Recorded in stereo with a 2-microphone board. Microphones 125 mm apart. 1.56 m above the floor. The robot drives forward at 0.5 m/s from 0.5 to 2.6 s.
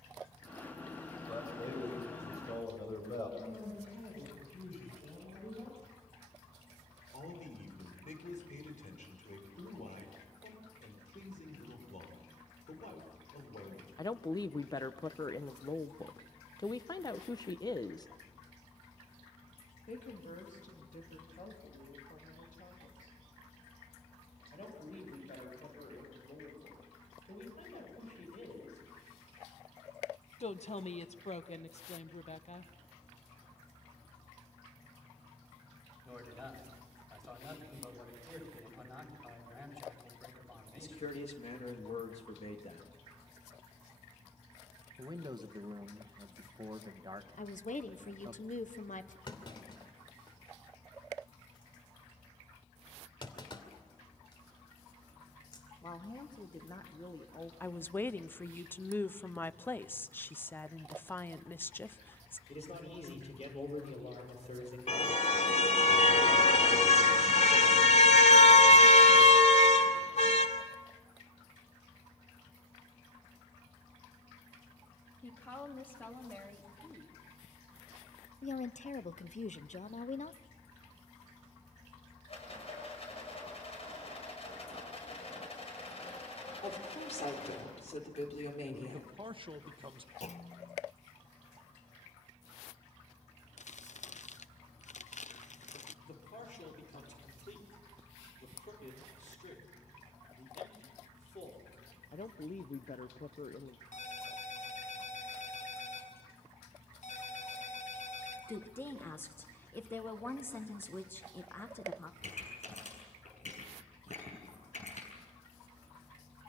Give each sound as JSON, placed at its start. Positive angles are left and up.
{"t": 1.3, "sound": "a man speaking", "side_deg": 25, "distance_m": 7.0}
{"t": 3.4, "sound": "a woman speaking", "side_deg": 70, "distance_m": 9.0}
{"t": 7.1, "sound": "a man speaking", "side_deg": 80, "distance_m": 6.0}
{"t": 14.0, "sound": "a woman speaking", "side_deg": 30, "distance_m": 0.8}
{"t": 19.9, "sound": "a woman speaking", "side_deg": 85, "distance_m": 3.0}
{"t": 24.5, "sound": "a woman speaking", "side_deg": 75, "distance_m": 7.0}
{"t": 30.4, "sound": "a woman speaking", "side_deg": 65, "distance_m": 0.9}
{"t": 36.0, "sound": "a man speaking", "side_deg": 5, "distance_m": 6.5}
{"t": 40.8, "sound": "a man speaking", "side_deg": 55, "distance_m": 3.0}
{"t": 45.0, "sound": "a man speaking", "side_deg": -35, "distance_m": 1.4}
{"t": 47.4, "sound": "a woman speaking", "side_deg": 85, "distance_m": 1.0}
{"t": 49.3, "sound": "a clunk", "side_deg": 40, "distance_m": 2.5}
{"t": 55.8, "sound": "a woman speaking", "side_deg": 35, "distance_m": 1.2}
{"t": 57.6, "sound": "a woman speaking", "side_deg": 15, "distance_m": 0.7}
{"t": 62.5, "sound": "a man speaking", "side_deg": 60, "distance_m": 6.5}
{"t": 64.9, "sound": "a car horn", "side_deg": 60, "distance_m": 2.5}
{"t": 75.2, "sound": "a woman speaking", "side_deg": 15, "distance_m": 2.5}
{"t": 78.4, "sound": "a woman speaking", "side_deg": 75, "distance_m": 0.6}
{"t": 82.3, "sound": "a rattle", "side_deg": 55, "distance_m": 6.5}
{"t": 86.6, "sound": "a woman speaking", "side_deg": 60, "distance_m": 4.0}
{"t": 88.9, "sound": "a man speaking", "side_deg": -45, "distance_m": 1.1}
{"t": 90.2, "sound": "a clunk", "side_deg": 65, "distance_m": 0.9}
{"t": 93.6, "sound": "crumpling", "side_deg": 70, "distance_m": 0.6}
{"t": 96.0, "sound": "a man speaking", "side_deg": 80, "distance_m": 4.0}
{"t": 102.1, "sound": "a woman speaking", "side_deg": 75, "distance_m": 0.7}
{"t": 103.9, "sound": "a ringtone", "side_deg": 80, "distance_m": 5.5}
{"t": 108.5, "sound": "a woman speaking", "side_deg": 20, "distance_m": 1.3}
{"t": 112.2, "sound": "a pop", "side_deg": 70, "distance_m": 7.5}